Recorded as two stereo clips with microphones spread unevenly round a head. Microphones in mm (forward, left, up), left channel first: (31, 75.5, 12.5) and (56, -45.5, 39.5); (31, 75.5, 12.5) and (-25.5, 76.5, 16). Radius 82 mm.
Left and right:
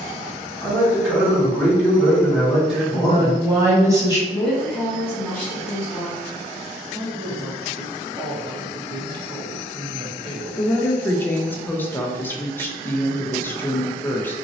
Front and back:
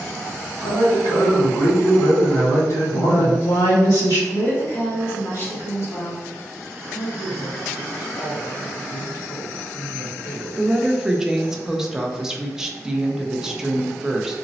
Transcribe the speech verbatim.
I like the color of green too better than I like just wine. Why, Missus Schmidt? Because mush the cream well. The letter for Jane's post office reached the end of its journey first.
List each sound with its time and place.
0.6 s a man speaking: 10° left, 1.6 m
2.9 s a woman speaking: 10° right, 1.7 m
4.3 s a woman speaking: 25° left, 1.9 m
6.9 s a woman speaking: 25° right, 1.1 m
10.6 s a woman speaking: 105° left, 0.5 m